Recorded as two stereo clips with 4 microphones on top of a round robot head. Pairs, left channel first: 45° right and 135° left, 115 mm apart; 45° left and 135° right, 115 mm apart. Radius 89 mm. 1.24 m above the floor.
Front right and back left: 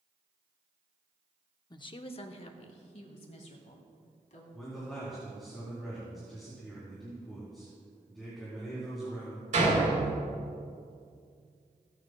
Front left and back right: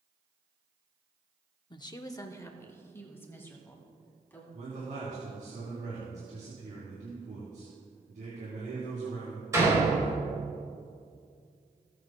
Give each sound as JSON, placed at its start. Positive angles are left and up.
{"t": 1.7, "sound": "a woman speaking", "azimuth_deg": 5, "distance_m": 0.6}
{"t": 4.5, "sound": "a man speaking", "azimuth_deg": -135, "distance_m": 3.0}
{"t": 9.5, "sound": "a door slam", "azimuth_deg": 160, "distance_m": 3.0}